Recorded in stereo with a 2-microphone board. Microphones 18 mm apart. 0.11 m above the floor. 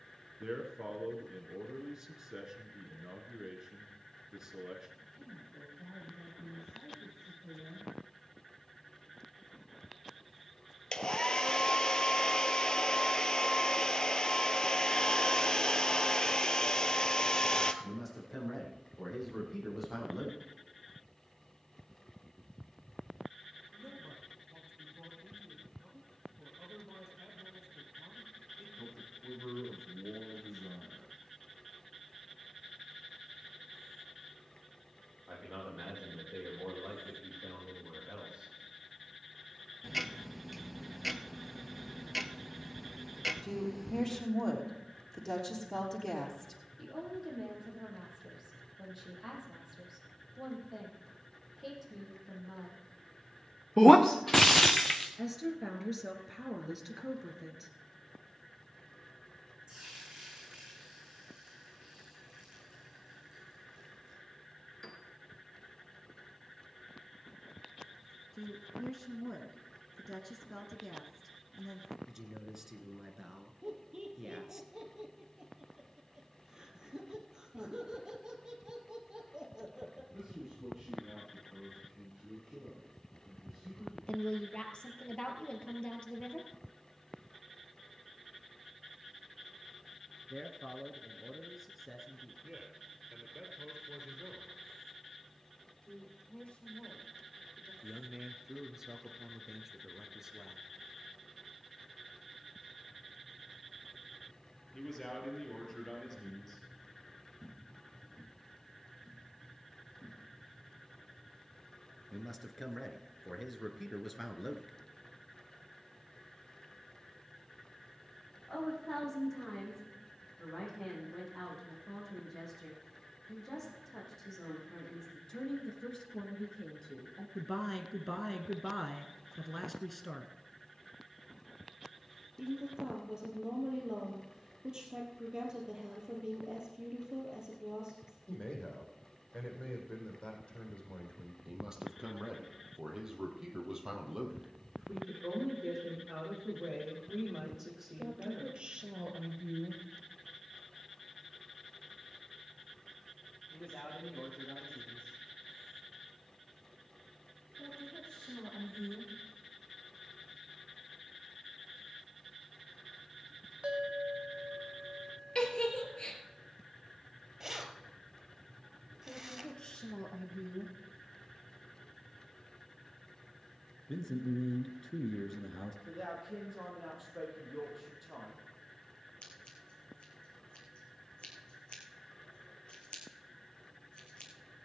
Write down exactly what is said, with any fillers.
There followed in orderly succession the inauguration, the selection Hmm, so far you have been excited to collect. He must have come ready, for his repeater was found loaded. Nobody talks before entering the public, for otherwise admirals could come. It felt the quiver of war desire. I cannot imagine that they are more likely to be found anywhere else. To Hirschham Wood, the Duchess felt aghast. The only demands of her masters, when she has masters, one thing: paint me from mud. Whoops! Esther found herself powerless to cope with it. To Hirschham Wood, the Duchess felt aghast, and then Did you notice even my bow? He asked. This was what she half proposed to King Chiocho, and his secret. Then will you wrap something about you and come down to the river? There followed in orderly succession the Yes, and the bedpost was his own. To Hirschham Wood, the The young man threw himself upon the bench with a reckless laugh. He was out in the orchard on his knees. He must have come ready, for his repeater was found loaded. Oh, a thousand times! Her right hand went out in a faltering gesture, and just touched his own for an instant. Turning the first corner he came to, and Goodbye, goodbye, goodbye. At last we start. Even the thumb was abnormally long, which fact prevented the hand from being as beautiful as it was. He may have, and it may have been that that turned his mind to an. He must have come ready, for his repeater was found loaded. If we could only get him out of the way, we might succeed What better. What shall I do? He was out in the orchard on his knees. Daughter, what shall I do? Daughter, what shall I do? Vincent remained two years in the house. For thou kings, I'm an outspoken Yorkshire type.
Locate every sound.
0.4 s a man speaking: 25° right (ahead or behind), 1.6 m
5.0 s a woman speaking: centre (ahead or behind), 5 m
10.9 s a hair dryer: 45° left (ahead or behind), 0.8 m
17.8 s a man speaking: 5° left (ahead or behind), 5.5 m
23.7 s a man speaking: 25° right (ahead or behind), 3.5 m
28.8 s a man speaking: 5° left (ahead or behind), 5 m
35.3 s a man speaking: 40° right (ahead or behind), 5 m
39.8 s ticking: 5° right (ahead or behind), 0.7 m
43.4 s a woman speaking: 20° left (ahead or behind), 3 m
46.8 s a woman speaking: centre (ahead or behind), 4.5 m
53.8 s breaking glass: 20° left (ahead or behind), 1.3 m
55.2 s a woman speaking: 5° right (ahead or behind), 1.8 m
59.7 s frying: 45° right (ahead or behind), 6.5 m
64.8 s a piano: 30° left (ahead or behind), 1.6 m
68.3 s a woman speaking: 10° left (ahead or behind), 1.0 m
72.1 s a man speaking: 25° right (ahead or behind), 1.5 m
73.6 s laughter: 35° right (ahead or behind), 2.5 m
80.1 s a man speaking: 20° right (ahead or behind), 8.5 m
84.1 s a woman speaking: 60° left (ahead or behind), 2.5 m
90.3 s a man speaking: 5° left (ahead or behind), 1.3 m
92.4 s a man speaking: 50° right (ahead or behind), 2 m
95.8 s a woman speaking: 70° left (ahead or behind), 3.5 m
97.8 s a man speaking: 20° right (ahead or behind), 1.5 m
104.7 s a man speaking: 20° left (ahead or behind), 3 m
107.4 s footsteps: 10° right (ahead or behind), 5 m
112.1 s a man speaking: 10° left (ahead or behind), 1.3 m
118.5 s a woman speaking: 15° left (ahead or behind), 5 m
125.3 s a woman speaking: 30° left (ahead or behind), 1.6 m
127.3 s a man speaking: 5° left (ahead or behind), 1.1 m
132.4 s a woman speaking: 35° right (ahead or behind), 2.5 m
138.3 s a man speaking: 75° left (ahead or behind), 4 m
141.4 s a man speaking: 25° right (ahead or behind), 2.5 m
144.8 s a woman speaking: 15° right (ahead or behind), 6 m
147.9 s a woman speaking: 60° right (ahead or behind), 2.5 m
153.5 s a man speaking: 60° left (ahead or behind), 4 m
157.5 s a woman speaking: 50° left (ahead or behind), 5.5 m
163.6 s a bell: 75° right (ahead or behind), 1.9 m
165.3 s a giggle: 50° left (ahead or behind), 2 m
167.4 s keys jangling: 25° right (ahead or behind), 2 m
169.0 s a woman speaking: 55° left (ahead or behind), 2.5 m
173.9 s a man speaking: 25° left (ahead or behind), 1.4 m
175.9 s a man speaking: 5° right (ahead or behind), 3 m
179.2 s scissors: 70° left (ahead or behind), 2.5 m